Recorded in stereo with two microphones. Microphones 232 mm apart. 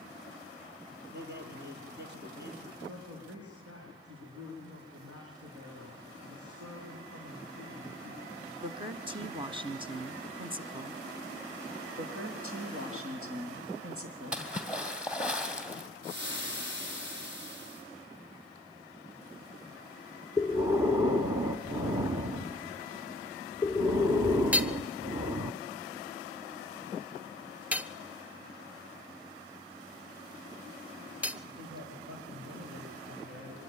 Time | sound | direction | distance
1.1 | a man speaking | 45° right (ahead or behind) | 5 m
2.8 | a man speaking | 80° right | 7 m
8.6 | a woman speaking | 20° right (ahead or behind) | 1.1 m
12.0 | a woman speaking | 70° right (ahead or behind) | 4 m
14.3 | a splash | 5° right (ahead or behind) | 2.5 m
16.0 | frying | 50° right (ahead or behind) | 4.5 m
20.4 | breathing | 15° right (ahead or behind) | 1.0 m
24.5 | hammering | 5° right (ahead or behind) | 0.8 m
31.5 | a man speaking | 65° right (ahead or behind) | 8.5 m